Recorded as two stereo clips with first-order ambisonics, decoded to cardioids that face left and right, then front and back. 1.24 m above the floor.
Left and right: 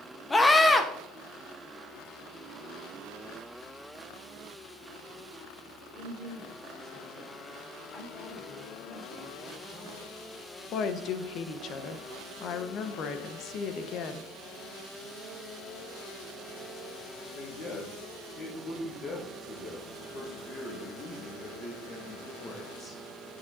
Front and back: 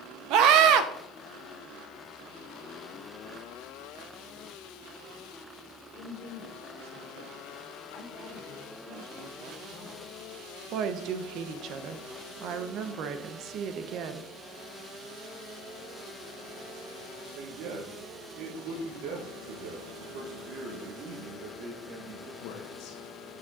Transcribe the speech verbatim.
Ah! Boys do hate each other. I remember it and see it again. They did. It would be death to them. Persevere in believing that they can be friends.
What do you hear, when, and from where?
0.3 s a scream: 170° left, 1.1 m
5.9 s a woman speaking: 35° left, 4.5 m
10.7 s a woman speaking: 140° left, 1.0 m
17.4 s a man speaking: 145° left, 2.5 m
22.4 s a man speaking: 20° left, 1.6 m